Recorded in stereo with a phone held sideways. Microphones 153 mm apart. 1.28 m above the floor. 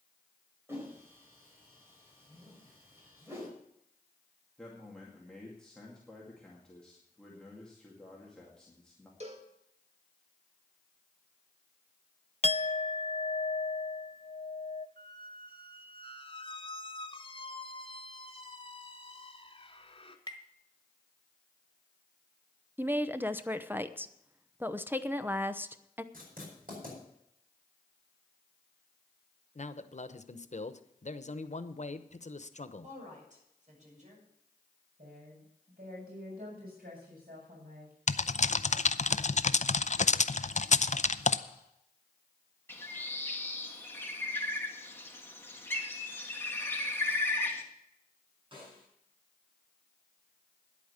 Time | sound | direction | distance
0.7 | a whoosh | 15° right (ahead or behind) | 4.5 m
4.6 | a man speaking | 5° left (ahead or behind) | 2.5 m
9.2 | a cowbell | 45° right (ahead or behind) | 1.8 m
12.4 | a clink | 45° left (ahead or behind) | 0.6 m
15.0 | a squeak | 35° left (ahead or behind) | 1.4 m
20.3 | tapping | 30° left (ahead or behind) | 1.4 m
22.8 | a woman speaking | 15° right (ahead or behind) | 0.7 m
26.1 | writing | 70° right (ahead or behind) | 7 m
29.6 | a man speaking | 50° left (ahead or behind) | 0.9 m
32.8 | a woman speaking | 55° right (ahead or behind) | 7 m
35.0 | a woman speaking | 80° right | 6 m
38.1 | typing on a keyboard | 50° left (ahead or behind) | 0.5 m
42.7 | a bird | 15° left (ahead or behind) | 1.7 m
48.5 | a snare drum | 35° right (ahead or behind) | 7 m